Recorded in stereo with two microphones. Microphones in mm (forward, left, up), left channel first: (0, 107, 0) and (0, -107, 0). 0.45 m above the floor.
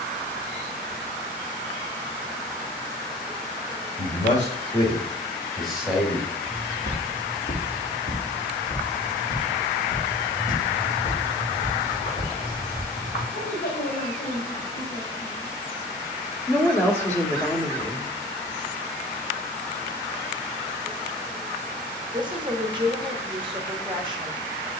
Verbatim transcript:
You must quit deciding. No one else was in the dining room. This is a legitimate use of aggression.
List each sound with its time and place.
4.0 s a man speaking: 45° left (ahead or behind), 1.3 m; by 6.3 s 10° right (ahead or behind), 2.5 m
6.5 s footsteps: 25° left (ahead or behind), 2 m; by 13.2 s 45° left (ahead or behind), 6.5 m
13.3 s a woman speaking: 50° left (ahead or behind), 1.6 m
16.5 s a woman speaking: 10° left (ahead or behind), 1.1 m
22.1 s a woman speaking: 20° right (ahead or behind), 1.1 m